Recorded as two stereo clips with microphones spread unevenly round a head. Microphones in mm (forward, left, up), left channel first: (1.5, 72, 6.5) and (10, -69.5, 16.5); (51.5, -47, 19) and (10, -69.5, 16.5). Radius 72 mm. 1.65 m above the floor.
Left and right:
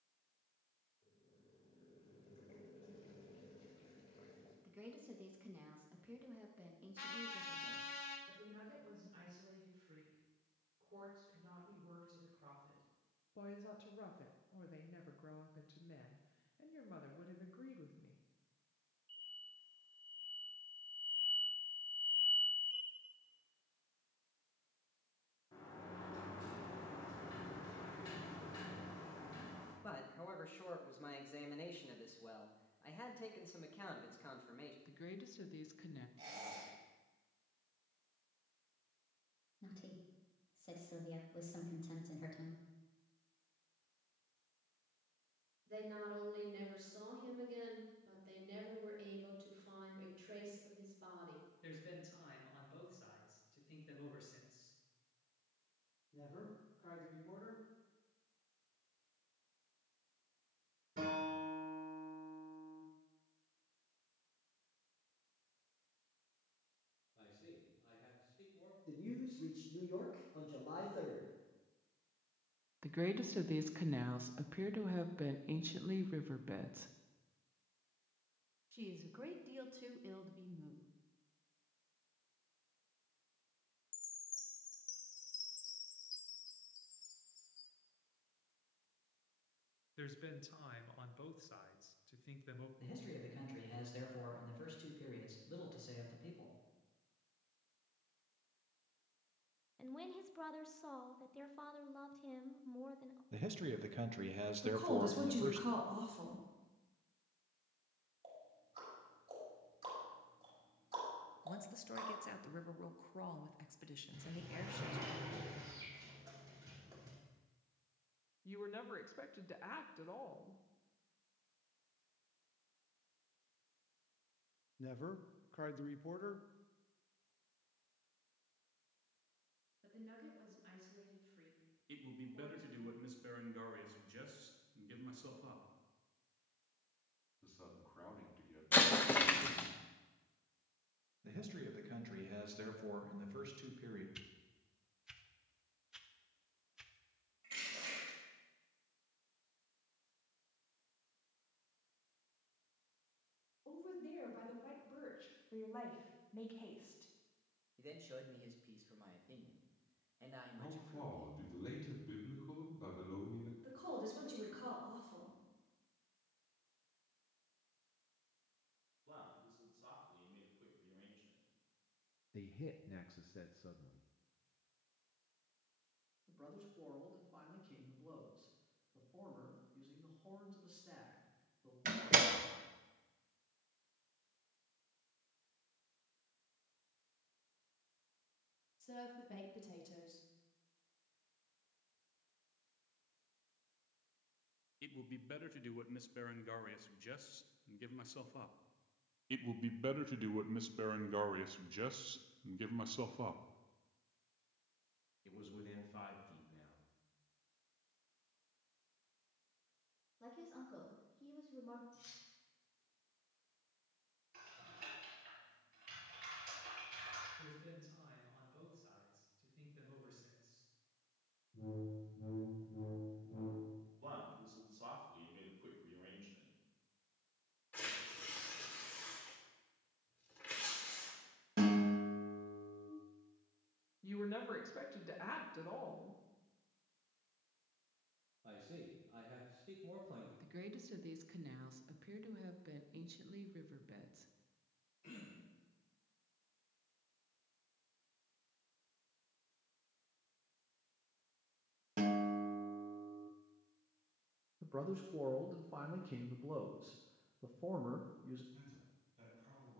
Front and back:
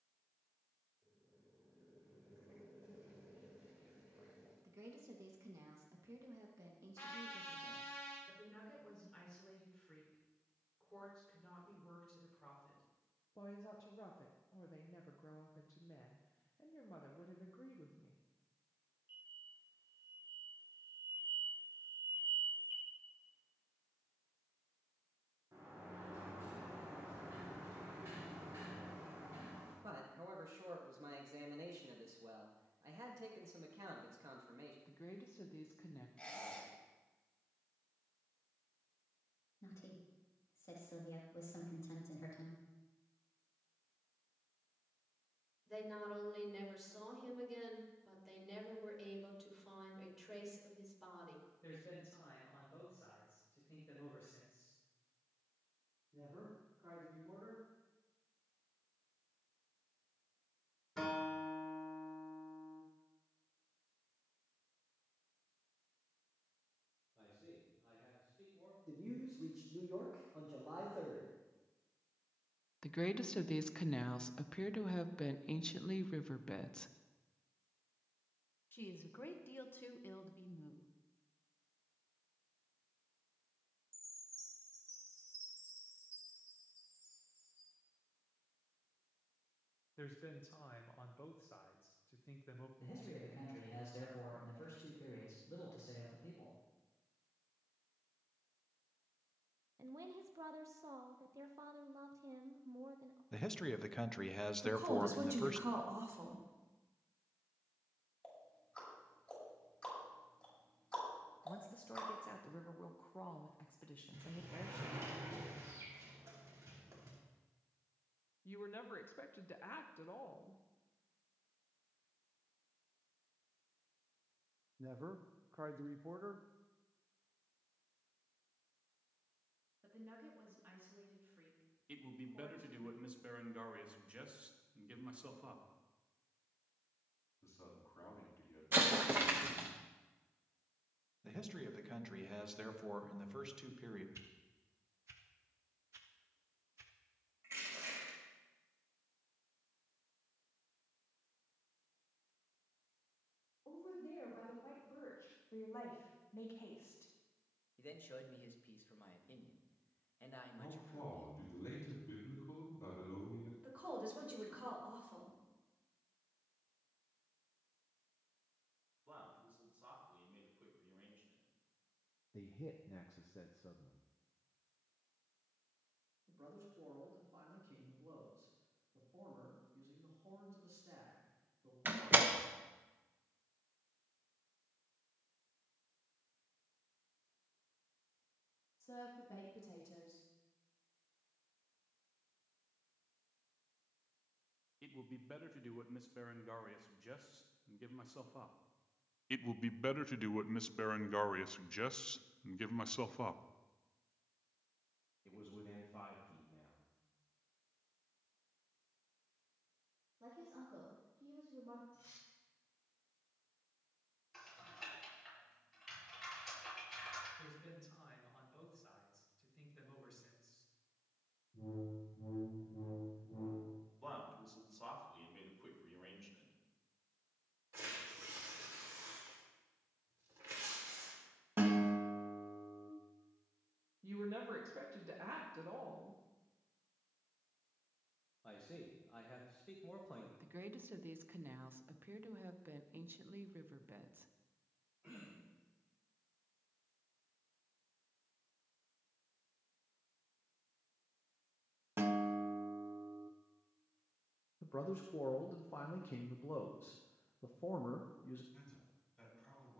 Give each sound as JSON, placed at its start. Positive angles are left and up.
{"t": 1.0, "sound": "boiling", "azimuth_deg": 140, "distance_m": 7.0}
{"t": 4.6, "sound": "a woman speaking", "azimuth_deg": -165, "distance_m": 2.0}
{"t": 7.0, "sound": "a trumpet", "azimuth_deg": 80, "distance_m": 1.9}
{"t": 8.3, "sound": "a woman speaking", "azimuth_deg": -55, "distance_m": 5.5}
{"t": 13.3, "sound": "a woman speaking", "azimuth_deg": 75, "distance_m": 0.9}
{"t": 19.1, "sound": "an explosion", "azimuth_deg": -115, "distance_m": 4.5}
{"t": 25.5, "sound": "a sliding door", "azimuth_deg": 155, "distance_m": 4.5}
{"t": 29.8, "sound": "a man speaking", "azimuth_deg": 170, "distance_m": 1.6}
{"t": 34.9, "sound": "a woman speaking", "azimuth_deg": 100, "distance_m": 0.9}
{"t": 36.2, "sound": "a squeak", "azimuth_deg": -40, "distance_m": 5.0}
{"t": 39.6, "sound": "a woman speaking", "azimuth_deg": 35, "distance_m": 2.5}
{"t": 45.7, "sound": "a woman speaking", "azimuth_deg": -65, "distance_m": 5.5}
{"t": 51.6, "sound": "a man speaking", "azimuth_deg": 95, "distance_m": 6.5}
{"t": 56.1, "sound": "a man speaking", "azimuth_deg": 150, "distance_m": 5.0}
{"t": 61.0, "sound": "a guitar", "azimuth_deg": -50, "distance_m": 5.5}
{"t": 67.2, "sound": "a man speaking", "azimuth_deg": 120, "distance_m": 5.5}
{"t": 68.9, "sound": "a man speaking", "azimuth_deg": 130, "distance_m": 2.0}
{"t": 72.8, "sound": "a woman speaking", "azimuth_deg": -25, "distance_m": 0.7}
{"t": 78.7, "sound": "a woman speaking", "azimuth_deg": -10, "distance_m": 1.4}
{"t": 83.9, "sound": "a chime", "azimuth_deg": 135, "distance_m": 1.0}
{"t": 90.0, "sound": "a man speaking", "azimuth_deg": 100, "distance_m": 0.9}
{"t": 92.8, "sound": "a man speaking", "azimuth_deg": 70, "distance_m": 5.0}
{"t": 99.8, "sound": "a woman speaking", "azimuth_deg": 180, "distance_m": 0.9}
{"t": 103.3, "sound": "a man speaking", "azimuth_deg": -50, "distance_m": 0.7}
{"t": 104.6, "sound": "a woman speaking", "azimuth_deg": -140, "distance_m": 2.5}
{"t": 108.2, "sound": "ticking", "azimuth_deg": -40, "distance_m": 6.0}
{"t": 111.5, "sound": "a woman speaking", "azimuth_deg": 90, "distance_m": 0.9}
{"t": 114.1, "sound": "a sliding door", "azimuth_deg": -150, "distance_m": 3.0}
{"t": 118.5, "sound": "a woman speaking", "azimuth_deg": 20, "distance_m": 0.8}
{"t": 124.8, "sound": "a man speaking", "azimuth_deg": 140, "distance_m": 0.6}
{"t": 129.8, "sound": "a woman speaking", "azimuth_deg": -110, "distance_m": 2.5}
{"t": 131.9, "sound": "a man speaking", "azimuth_deg": -90, "distance_m": 1.6}
{"t": 137.4, "sound": "a man speaking", "azimuth_deg": 15, "distance_m": 3.5}
{"t": 138.7, "sound": "an explosion", "azimuth_deg": 170, "distance_m": 0.9}
{"t": 141.2, "sound": "a man speaking", "azimuth_deg": -70, "distance_m": 1.6}
{"t": 144.2, "sound": "a whoosh", "azimuth_deg": -170, "distance_m": 0.6}
{"t": 147.4, "sound": "crushing", "azimuth_deg": -140, "distance_m": 4.5}
{"t": 153.7, "sound": "a woman speaking", "azimuth_deg": 60, "distance_m": 4.5}
{"t": 155.5, "sound": "a woman speaking", "azimuth_deg": 15, "distance_m": 2.5}
{"t": 157.8, "sound": "a man speaking", "azimuth_deg": -15, "distance_m": 1.6}
{"t": 160.6, "sound": "a man speaking", "azimuth_deg": 35, "distance_m": 4.0}
{"t": 163.6, "sound": "a woman speaking", "azimuth_deg": -95, "distance_m": 6.0}
{"t": 169.1, "sound": "a man speaking", "azimuth_deg": -95, "distance_m": 5.0}
{"t": 172.3, "sound": "a man speaking", "azimuth_deg": 75, "distance_m": 0.5}
{"t": 176.3, "sound": "a man speaking", "azimuth_deg": -170, "distance_m": 3.5}
{"t": 181.8, "sound": "a door slam", "azimuth_deg": -110, "distance_m": 1.2}
{"t": 188.8, "sound": "a woman speaking", "azimuth_deg": 60, "distance_m": 2.5}
{"t": 194.8, "sound": "a man speaking", "azimuth_deg": 120, "distance_m": 0.7}
{"t": 199.3, "sound": "a man speaking", "azimuth_deg": -40, "distance_m": 0.5}
{"t": 205.2, "sound": "a man speaking", "azimuth_deg": 100, "distance_m": 2.0}
{"t": 210.2, "sound": "a woman speaking", "azimuth_deg": 170, "distance_m": 3.0}
{"t": 211.9, "sound": "keys jangling", "azimuth_deg": 105, "distance_m": 7.0}
{"t": 214.3, "sound": "typing on a keyboard", "azimuth_deg": -60, "distance_m": 7.0}
{"t": 217.4, "sound": "a man speaking", "azimuth_deg": -55, "distance_m": 6.5}
{"t": 221.5, "sound": "a whoosh", "azimuth_deg": 70, "distance_m": 5.0}
{"t": 224.0, "sound": "a man speaking", "azimuth_deg": -60, "distance_m": 4.5}
{"t": 227.7, "sound": "tearing paper", "azimuth_deg": 175, "distance_m": 2.0}
{"t": 231.6, "sound": "a guitar", "azimuth_deg": -110, "distance_m": 2.0}
{"t": 234.0, "sound": "a woman speaking", "azimuth_deg": 165, "distance_m": 1.6}
{"t": 238.4, "sound": "a man speaking", "azimuth_deg": -45, "distance_m": 1.7}
{"t": 240.4, "sound": "a woman speaking", "azimuth_deg": -110, "distance_m": 1.0}
{"t": 245.0, "sound": "throat clearing", "azimuth_deg": 135, "distance_m": 5.0}
{"t": 252.0, "sound": "a guitar", "azimuth_deg": -120, "distance_m": 0.8}
{"t": 254.6, "sound": "a man speaking", "azimuth_deg": -10, "distance_m": 1.0}
{"t": 258.5, "sound": "a man speaking", "azimuth_deg": -40, "distance_m": 7.0}